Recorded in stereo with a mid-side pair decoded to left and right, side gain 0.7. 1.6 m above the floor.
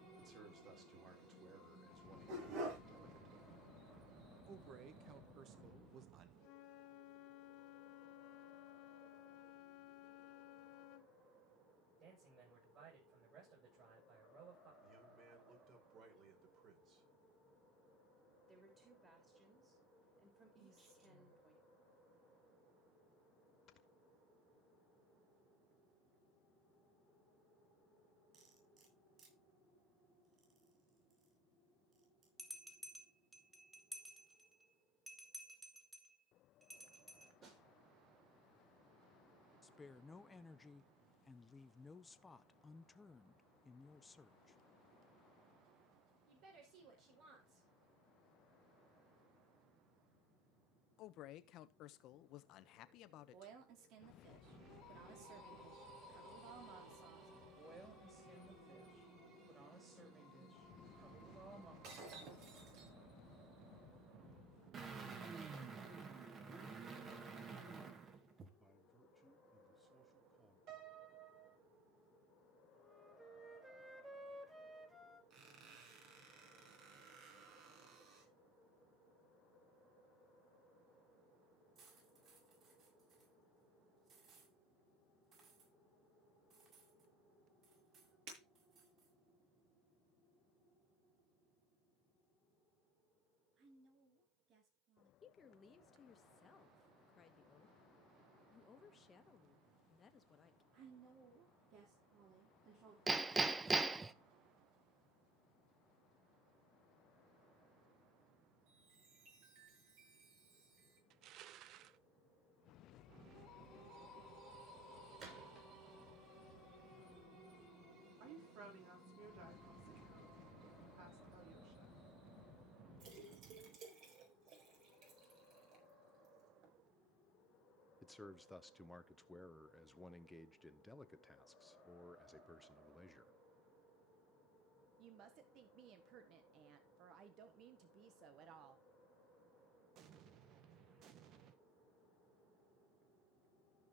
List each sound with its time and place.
0.2 s a man speaking: 40° right, 4.5 m
2.3 s a dog barking: 60° right, 9 m
4.5 s a man speaking: 50° right, 1.2 m
6.4 s a flute: 65° left, 1.8 m
12.0 s a man speaking: 45° right, 9.5 m
14.8 s a man speaking: 50° right, 5 m
18.5 s a woman speaking: 20° right, 3 m
20.6 s a woman speaking: 45° right, 5.5 m
23.7 s snoring: 45° left, 2 m
28.3 s cutlery clinking: 40° right, 7.5 m
32.4 s a bell: 10° right, 3 m
37.4 s a snare drum: 40° right, 6 m
39.6 s a woman speaking: 15° left, 0.9 m
46.3 s a woman speaking: 65° right, 5 m
51.0 s a man speaking: 55° left, 1.2 m
53.3 s a woman speaking: 60° right, 4 m
57.6 s a woman speaking: 25° right, 4 m
61.8 s breaking glass: 65° right, 6 m
64.7 s a drill: 35° right, 2.5 m
68.6 s a man speaking: 10° right, 3 m
70.7 s a piano: 60° right, 5 m
72.7 s a flute: 15° right, 2.5 m
75.3 s a squeak: 55° right, 4.5 m
81.8 s cutlery clinking: 45° right, 6.5 m
88.3 s breaking glass: 70° right, 7.5 m
93.6 s a woman speaking: 40° right, 9.5 m
95.2 s a woman speaking: 30° left, 1.7 m
100.7 s a woman speaking: 50° right, 4.5 m
103.1 s hammering: 15° right, 0.7 m
108.7 s a chime: 70° right, 7 m
111.1 s crushing: 55° right, 0.6 m
115.2 s a gunshot: 40° right, 7 m
118.2 s a woman speaking: 65° right, 4.5 m
123.0 s a splash: 55° right, 4.5 m
128.0 s a man speaking: 5° left, 1.2 m
135.0 s a woman speaking: 50° right, 1.4 m
139.9 s an explosion: 50° right, 1.3 m